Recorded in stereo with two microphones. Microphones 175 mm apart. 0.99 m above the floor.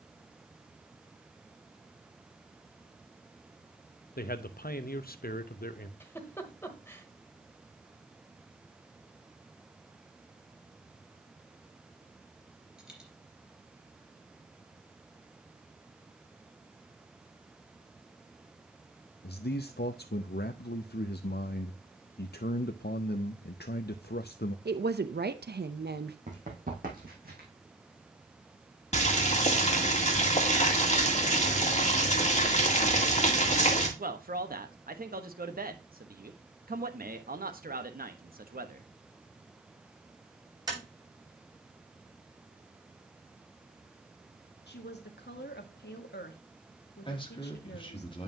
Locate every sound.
4.2 s a man speaking: 60° left (ahead or behind), 0.7 m
6.0 s a giggle: 10° left (ahead or behind), 1.4 m
12.8 s a dropped coin: 5° right (ahead or behind), 3 m
19.2 s a man speaking: 70° left (ahead or behind), 0.5 m
24.6 s a woman speaking: 70° right (ahead or behind), 0.6 m
26.3 s running footsteps: 45° right (ahead or behind), 3 m; by 27.5 s 65° right (ahead or behind), 3 m
28.9 s boiling: 40° left (ahead or behind), 2.0 m
34.0 s a man speaking: 55° right (ahead or behind), 1.1 m
40.7 s tapping: 20° right (ahead or behind), 6.5 m
44.7 s a woman speaking: 75° left (ahead or behind), 1.6 m
47.0 s a man speaking: 30° left (ahead or behind), 1.9 m